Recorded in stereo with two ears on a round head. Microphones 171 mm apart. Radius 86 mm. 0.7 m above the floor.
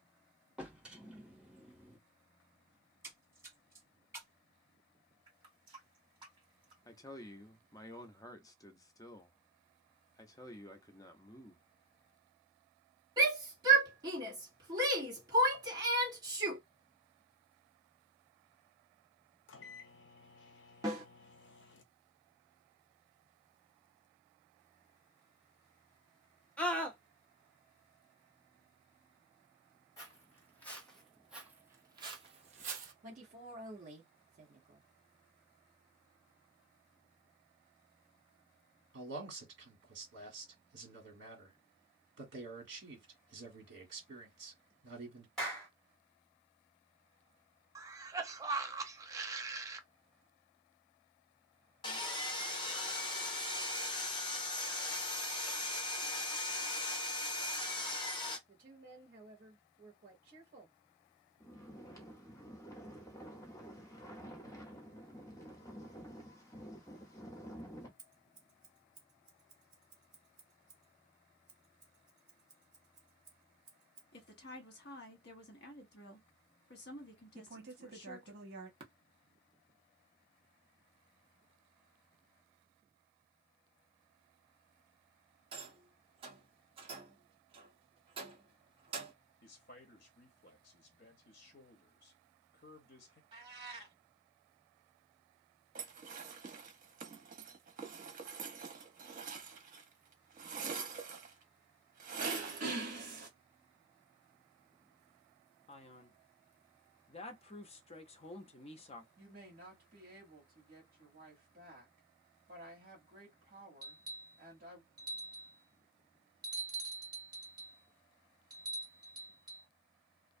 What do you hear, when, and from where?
0.6 s a drawer: 5° right (ahead or behind), 1.2 m
3.0 s a splash: 15° right (ahead or behind), 1.0 m
5.3 s a running tap: 25° right (ahead or behind), 1.3 m
6.8 s a man speaking: 20° left (ahead or behind), 0.5 m
13.2 s a shout: 20° right (ahead or behind), 1.3 m
19.5 s a microwave: 65° left (ahead or behind), 0.6 m
20.8 s a snare drum: 20° right (ahead or behind), 1.3 m
26.6 s a scream: 5° left (ahead or behind), 0.8 m
30.0 s footsteps: 15° left (ahead or behind), 1.7 m; by 32.9 s 50° right (ahead or behind), 1.0 m
33.0 s a woman speaking: 40° right (ahead or behind), 0.9 m
38.9 s a man speaking: 60° right (ahead or behind), 1.5 m
45.4 s a clap: 5° left (ahead or behind), 1.7 m
47.8 s a cough: 15° right (ahead or behind), 0.6 m
51.8 s sawing: 25° left (ahead or behind), 0.7 m
58.5 s a woman speaking: 45° right (ahead or behind), 1.0 m
61.4 s snoring: 15° left (ahead or behind), 0.8 m
68.0 s scissors: 20° right (ahead or behind), 1.1 m
74.1 s a woman speaking: 60° left (ahead or behind), 1.0 m
77.3 s a woman speaking: 60° right (ahead or behind), 0.9 m
78.8 s tapping: 25° right (ahead or behind), 0.9 m
85.5 s a rattle: 30° right (ahead or behind), 0.8 m
89.4 s a man speaking: 50° left (ahead or behind), 0.8 m
93.3 s a cat meowing: 30° right (ahead or behind), 1.1 m
95.8 s dishes clattering: 40° right (ahead or behind), 0.7 m
102.2 s throat clearing: 45° right (ahead or behind), 1.3 m
105.7 s a man speaking: 30° left (ahead or behind), 0.6 m
109.2 s a woman speaking: 45° right (ahead or behind), 1.3 m
113.8 s a bell: 20° right (ahead or behind), 1.0 m